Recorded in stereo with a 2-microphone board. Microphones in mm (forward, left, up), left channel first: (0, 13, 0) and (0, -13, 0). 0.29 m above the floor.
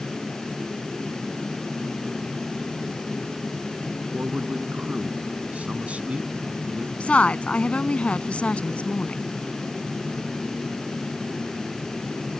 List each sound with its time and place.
4.1 s a man speaking: 60° right (ahead or behind)
7.0 s a woman speaking: 55° left (ahead or behind)